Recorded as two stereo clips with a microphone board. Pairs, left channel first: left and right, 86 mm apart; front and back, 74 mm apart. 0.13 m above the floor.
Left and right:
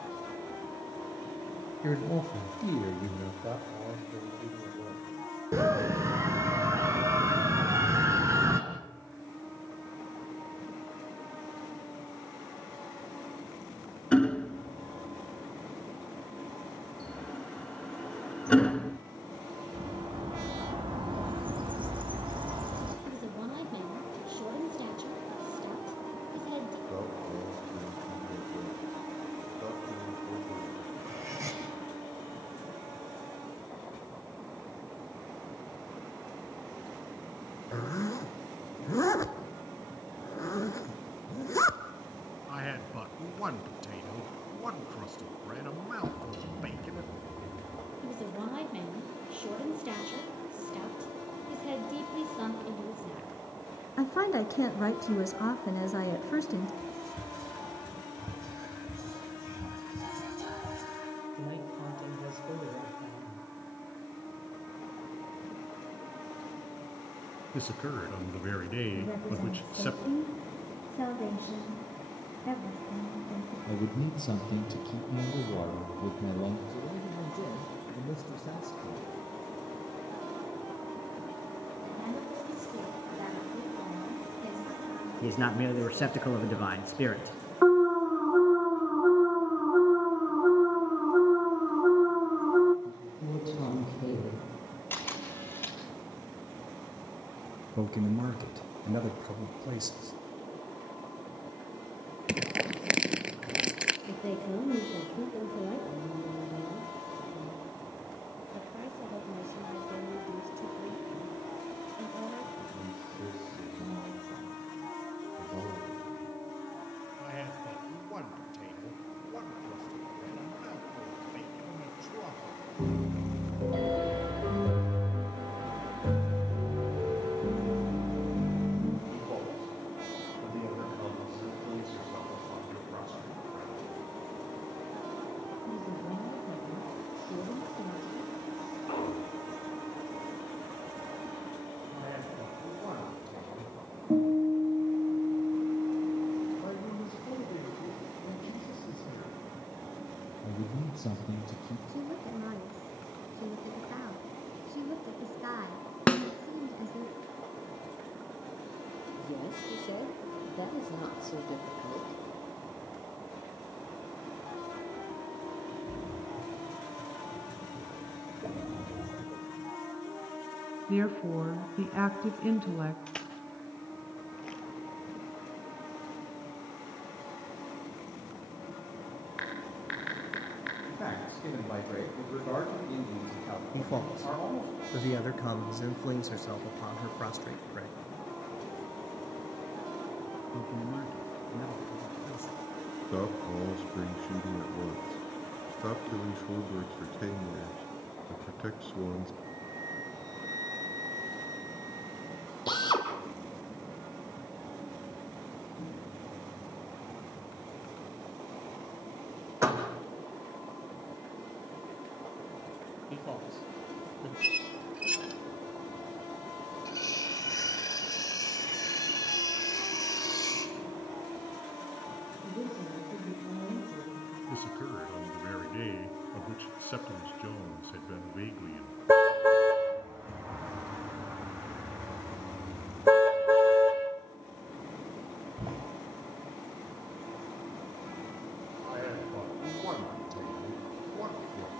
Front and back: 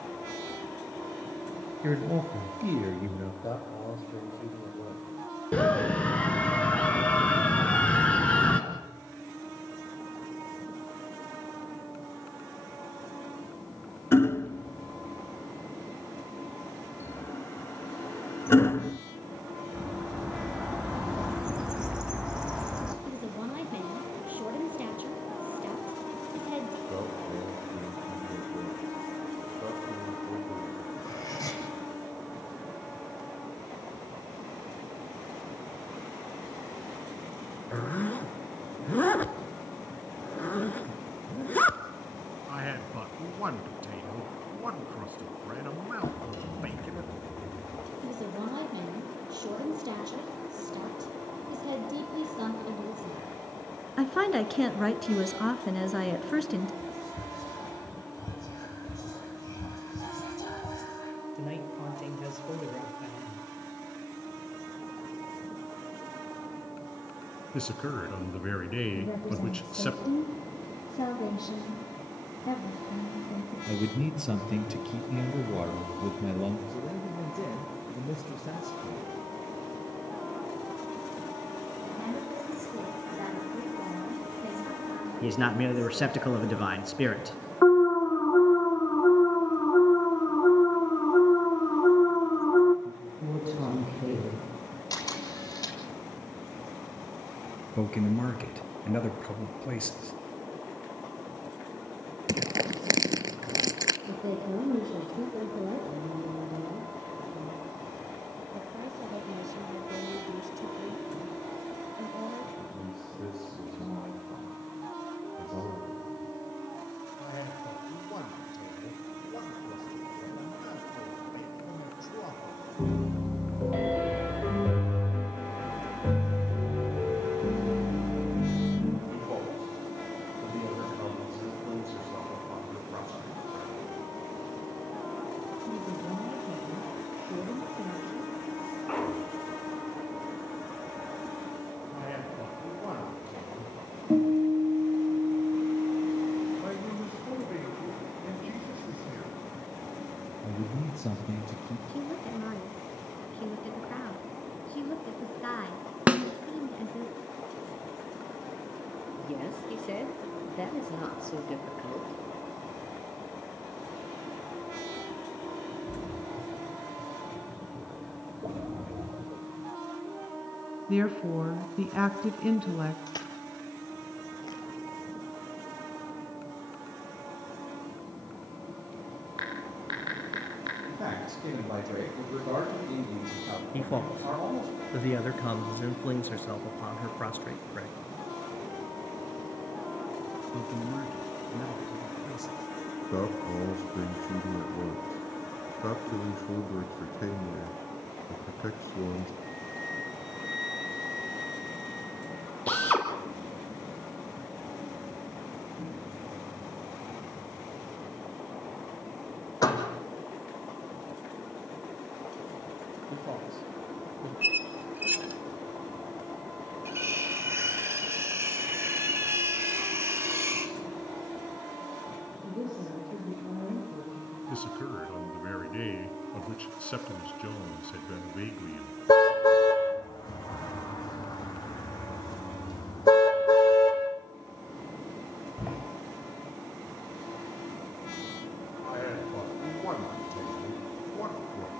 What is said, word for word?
You're an awful dear, you know that. I'll ask your lady at work. He was a one-eyed man, short in stature, stout, his head... Stop asking people at work. Stop doing people. I had but one potato, one crust of bread, a mouthful of bacon, and... He was a one-eyed man, short in stature, stout, his head deeply sunk into his neck. I find I can't write to you as often as I at first intended. The night haunting has photographed Diane. This occurred on the very day on which safety, salvation, everything. I would need something to keep me underwater with my lungs. So when he went in, the mistress asked him. The handle of his stick, about a foot long, placed on earth. He is not merely the receptacle of a divine spirit. Spoke in the market and other public places. If they come, we shall treat them politely, young lady. The price of admission had been reduced to three pence, in order... At least this was my fault. It's all right. I had but one potato, one crust of bread, a mouthful of bacon, and a drop of... When the owner comes, place yourself upon your prostrate friend. He was a one-eyed man, short in stature. I had but one potato. My room is full of angels, and Jesus is here. I would need something to keep... She looked at Marius. She looked at the crowd. She looked at the sky. It seemed as if... Yes, he said. That is not so difficult. Therefore, the active intellect facts given by Drake with regard to the Indians of California he falls. Are almost... But the other comes and flings herself upon her prostrate prey. Spoke in the market and other public places. Stop all spring shooting at once. Stop killing shorebirds for ten years and protect swans. He falls. But this occurred on the very day on which Septimus Jones had been vaguely in. I had but one potato, one crust.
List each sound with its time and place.
1.8 s a man speaking: 130° left, 2.5 m
3.4 s a man speaking: 40° right, 5 m
5.5 s a scream: 65° right, 2.0 m
14.1 s hammering: 20° left, 0.5 m
19.8 s a bird: 100° right, 2.5 m
23.1 s a woman speaking: 115° right, 3 m
26.9 s a man speaking: 140° right, 4 m
31.0 s cutlery clinking: 40° right, 4 m
37.7 s a zipper: 55° left, 0.9 m
42.5 s a man speaking: 165° right, 1.1 m
46.0 s a drawer: 50° right, 3.5 m
48.0 s a woman speaking: 165° right, 4 m
54.0 s a woman speaking: 85° left, 1.4 m
56.8 s whispering: 35° right, 3 m
61.4 s a man speaking: 100° right, 3 m
67.5 s a man speaking: 60° left, 1.3 m
69.0 s a woman speaking: 25° left, 3 m
73.7 s a man speaking: 100° left, 2.5 m
76.7 s a man speaking: 75° left, 2.5 m
81.8 s a woman speaking: 130° right, 9.5 m
85.2 s a man speaking: 90° left, 1.1 m
87.6 s an alarm: 25° right, 1.0 m
92.8 s a woman speaking: 110° left, 5 m
94.9 s a camera shutter: 25° left, 3.5 m
97.8 s a man speaking: 70° right, 2 m
102.3 s crushing: 165° right, 0.5 m
104.1 s a woman speaking: 165° left, 3 m
108.5 s a woman speaking: 145° right, 2.5 m
112.6 s a man speaking: 130° right, 7.5 m
117.2 s a man speaking: 5° right, 3.5 m
122.8 s a piano: 115° right, 5.5 m
129.1 s a man speaking: 130° right, 9 m
135.7 s a woman speaking: 115° left, 3 m
138.9 s a clunk: 75° left, 0.8 m
141.9 s a man speaking: 115° right, 4 m
144.1 s a guitar: 125° right, 8.5 m
146.6 s a man speaking: 110° left, 7.5 m
150.4 s a man speaking: 75° left, 4 m
151.9 s a woman speaking: 65° right, 1.6 m
156.1 s a snare drum: 140° left, 1.5 m
159.2 s a woman speaking: 75° left, 3 m
165.9 s a splash: 145° right, 3 m
170.9 s a woman speaking: 125° right, 1.4 m
173.1 s crushing: 10° left, 2 m
179.4 s typing on a keyboard: 175° right, 9 m
180.9 s a man speaking: 160° left, 7 m
183.7 s a man speaking: 55° left, 1.5 m
190.5 s a man speaking: 100° left, 1.7 m
193.1 s a man speaking: 10° left, 1.6 m
199.4 s a flute: 100° right, 2 m
202.7 s a drill: 70° left, 3.5 m
205.8 s a microwave: 130° left, 7 m
209.6 s a door slam: 35° right, 4 m
213.1 s a man speaking: straight behind, 2.5 m
214.4 s a squeak: 150° right, 0.8 m
216.8 s cutlery clinking: 130° left, 1.6 m
222.4 s a woman speaking: 175° right, 6 m
224.5 s a man speaking: 50° left, 1.5 m
229.1 s a car horn: 30° right, 3.5 m
235.6 s a door slam: 110° right, 10 m
238.8 s a man speaking: 55° right, 5.5 m